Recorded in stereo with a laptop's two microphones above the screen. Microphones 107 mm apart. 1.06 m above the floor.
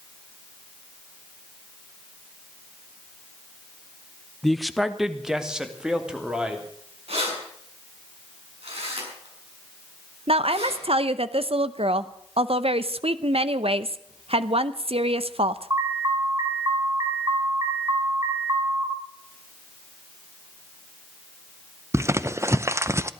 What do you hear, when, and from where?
4.4 s a man speaking: 5° left (ahead or behind), 0.8 m; by 6.6 s 10° right (ahead or behind), 3.5 m
7.1 s keys jangling: 70° right (ahead or behind), 6.5 m
10.3 s a woman speaking: 65° right (ahead or behind), 0.7 m
15.7 s an alarm: 35° right (ahead or behind), 4.5 m
21.9 s crumpling: 25° right (ahead or behind), 0.6 m